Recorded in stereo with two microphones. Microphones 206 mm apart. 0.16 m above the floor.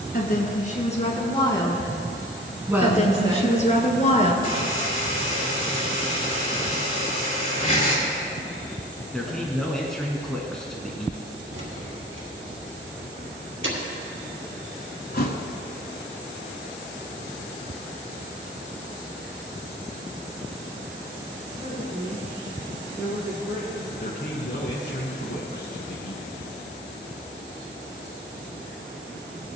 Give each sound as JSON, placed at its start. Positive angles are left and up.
{"t": 0.1, "sound": "a woman speaking", "side_deg": 45, "distance_m": 2.0}
{"t": 2.8, "sound": "a woman speaking", "side_deg": 35, "distance_m": 1.7}
{"t": 4.4, "sound": "a buzzer", "side_deg": -70, "distance_m": 4.0}
{"t": 9.1, "sound": "a man speaking", "side_deg": 5, "distance_m": 1.3}
{"t": 11.5, "sound": "keys jangling", "side_deg": -70, "distance_m": 2.5}
{"t": 15.1, "sound": "a thud", "side_deg": 50, "distance_m": 0.9}
{"t": 21.6, "sound": "a woman speaking", "side_deg": -20, "distance_m": 3.0}
{"t": 24.0, "sound": "a man speaking", "side_deg": 45, "distance_m": 1.5}